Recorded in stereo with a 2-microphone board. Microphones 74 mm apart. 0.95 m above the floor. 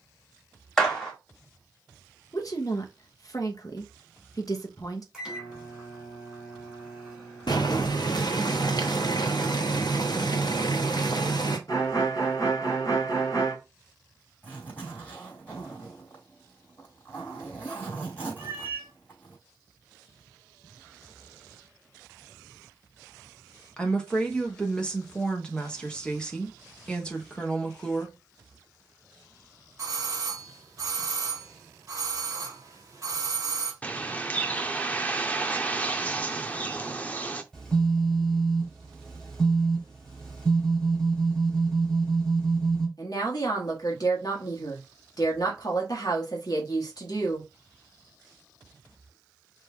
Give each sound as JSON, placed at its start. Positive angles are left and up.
{"t": 0.8, "sound": "a gunshot", "side_deg": 5, "distance_m": 1.9}
{"t": 2.3, "sound": "a woman speaking", "side_deg": 50, "distance_m": 1.0}
{"t": 5.1, "sound": "a microwave", "side_deg": -5, "distance_m": 2.5}
{"t": 7.5, "sound": "boiling", "side_deg": 70, "distance_m": 0.9}
{"t": 11.7, "sound": "a violin", "side_deg": 50, "distance_m": 3.0}
{"t": 14.4, "sound": "a zipper", "side_deg": 25, "distance_m": 3.5}
{"t": 18.4, "sound": "a cat meowing", "side_deg": -30, "distance_m": 1.0}
{"t": 23.8, "sound": "a woman speaking", "side_deg": 10, "distance_m": 1.1}
{"t": 29.8, "sound": "a doorbell", "side_deg": -45, "distance_m": 1.3}
{"t": 33.8, "sound": "a bird", "side_deg": 20, "distance_m": 0.5}
{"t": 37.5, "sound": "a phone buzzing", "side_deg": 10, "distance_m": 4.0}
{"t": 43.0, "sound": "a woman speaking", "side_deg": 55, "distance_m": 1.3}